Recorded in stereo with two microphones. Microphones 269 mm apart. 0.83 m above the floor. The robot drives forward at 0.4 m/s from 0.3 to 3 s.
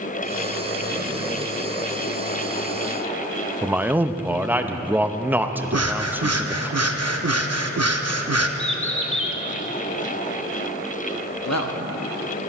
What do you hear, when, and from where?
3.6 s a man speaking: 5° right (ahead or behind), 0.5 m
5.7 s breathing: 70° right (ahead or behind), 0.7 m
8.6 s a bird: 50° left (ahead or behind), 1.0 m
11.5 s a man speaking: 75° left (ahead or behind), 1.1 m